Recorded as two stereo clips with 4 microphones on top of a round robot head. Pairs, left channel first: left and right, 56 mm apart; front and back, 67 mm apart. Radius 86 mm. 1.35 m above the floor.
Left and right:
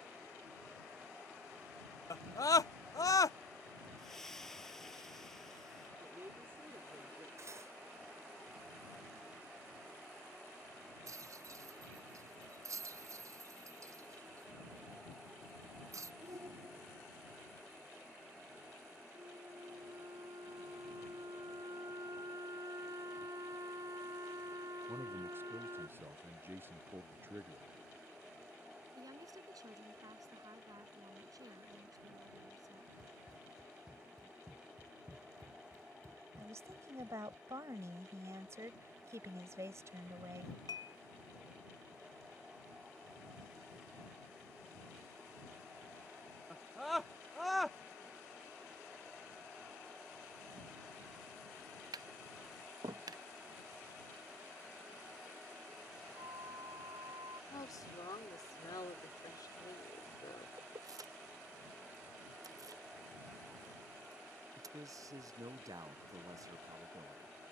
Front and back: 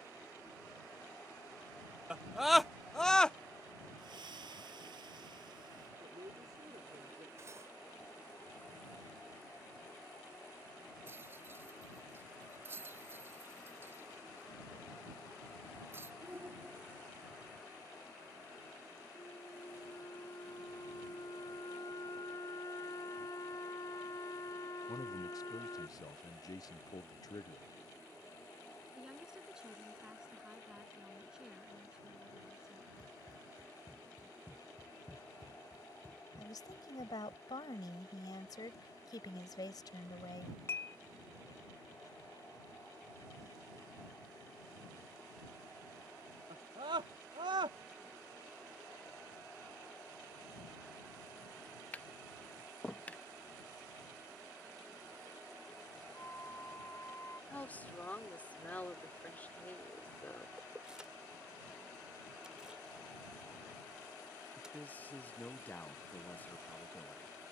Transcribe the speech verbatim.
Ah! Ah! One of them exposed himself and Jason pulled the trigger. The youngest of the children passed the high back walnut chair into the other seat. I was thinking about Barney, he answered, keeping his face turned away. Ah! Ah! How strong the smell of the fresh hay is, though. This is no doubt the lesser probability.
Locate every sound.
2.1 s a scream: 100° left; by 3.4 s 75° left
4.0 s a splash: 175° left
6.0 s a woman speaking: 140° right
7.4 s cutlery clinking: 125° right
11.1 s a rattle: 120° right
16.2 s a shout: 120° right
19.1 s a flute: 50° right
24.9 s a man speaking: 35° right
28.9 s a woman speaking: 100° right
33.0 s running footsteps: 40° right; by 37.4 s 145° right
36.4 s a woman speaking: 40° right
40.7 s dishes clattering: 50° left
46.5 s a scream: straight behind
51.9 s tapping: 75° right
56.1 s a flute: 70° right
57.5 s a woman speaking: 65° left
60.6 s keys jangling: 100° right
64.6 s a man speaking: 70° right